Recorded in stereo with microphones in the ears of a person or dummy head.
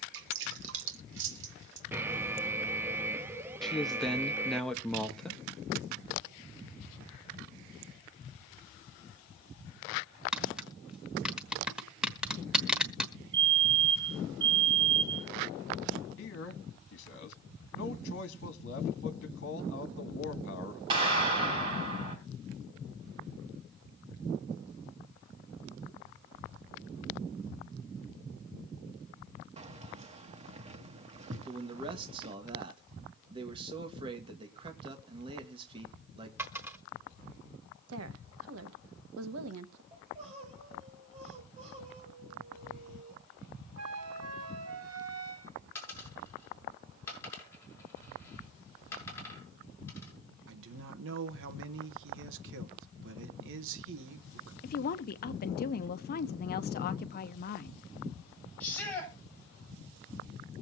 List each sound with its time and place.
0.1 s dripping: 70° right (ahead or behind), 2.5 m
1.9 s an alarm: 10° right (ahead or behind), 0.6 m
3.6 s a man speaking: 5° left (ahead or behind), 1.1 m
10.3 s tapping: 5° right (ahead or behind), 1.3 m
13.3 s a fire alarm: 65° right (ahead or behind), 5.5 m
16.2 s a man speaking: 70° left (ahead or behind), 1.7 m
20.9 s a clap: 25° right (ahead or behind), 7 m
29.6 s keys jangling: 40° right (ahead or behind), 1.0 m
31.4 s a man speaking: 25° right (ahead or behind), 1.9 m
36.4 s a dropped coin: 20° right (ahead or behind), 1.4 m
37.9 s a woman speaking: 85° right, 1.1 m
39.9 s crying: 35° right (ahead or behind), 4.5 m
43.8 s a flute: 85° right, 3 m
45.8 s a dropped coin: 15° left (ahead or behind), 7.5 m
50.5 s a man speaking: 65° right (ahead or behind), 1.3 m
54.6 s a woman speaking: 45° left (ahead or behind), 0.8 m
58.6 s a shout: 15° left (ahead or behind), 9.5 m